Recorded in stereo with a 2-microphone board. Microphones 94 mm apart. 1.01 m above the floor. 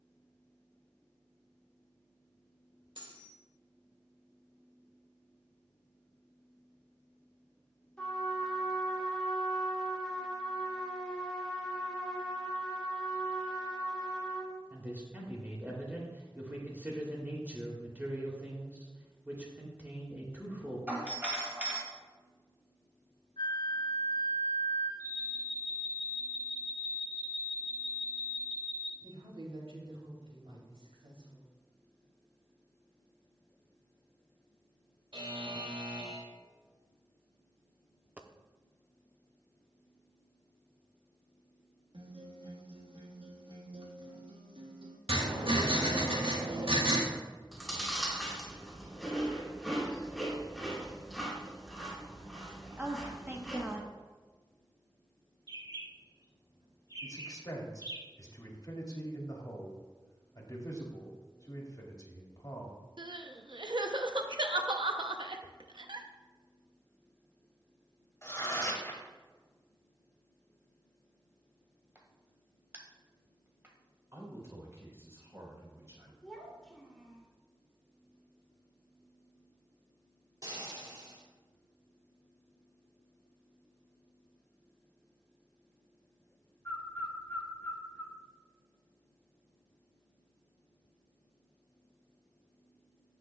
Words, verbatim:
And this can be made evident if we consider the nature of material things, which contain a twofold. how the energy of the whole thing might be successful. Oh, thank God. Its extent is to infinity in the whole, and divisible to infinity in part. I will draw a case as hard in which I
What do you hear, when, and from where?
3.0 s cutlery clinking: 60° right (ahead or behind), 2 m
8.0 s a trumpet: 10° left (ahead or behind), 1.6 m
14.7 s a man speaking: 20° right (ahead or behind), 3 m
20.9 s a doorbell: 20° right (ahead or behind), 4 m
23.4 s a flute: 60° left (ahead or behind), 1.7 m
25.0 s an alarm: 50° right (ahead or behind), 2 m
29.0 s a woman speaking: 75° right (ahead or behind), 3 m
35.1 s a buzzer: 65° right (ahead or behind), 2 m
38.2 s a dropped coin: 15° right (ahead or behind), 0.7 m
41.9 s a guitar: 65° right (ahead or behind), 1.5 m
45.1 s writing: 80° right, 2 m
47.5 s chewing: 5° right (ahead or behind), 4 m
52.8 s a woman speaking: 20° right (ahead or behind), 1.1 m
55.5 s a bird: 50° right (ahead or behind), 1.2 m
57.0 s a man speaking: 45° left (ahead or behind), 1.9 m
63.0 s crying: 55° right (ahead or behind), 0.7 m
68.2 s tearing paper: 30° left (ahead or behind), 2 m
72.0 s a crack: 20° right (ahead or behind), 1.6 m
74.1 s a man speaking: 30° right (ahead or behind), 3.5 m
76.2 s a child speaking: 5° left (ahead or behind), 3 m
80.4 s frying: 45° right (ahead or behind), 2 m
86.7 s a bird: 20° left (ahead or behind), 1.4 m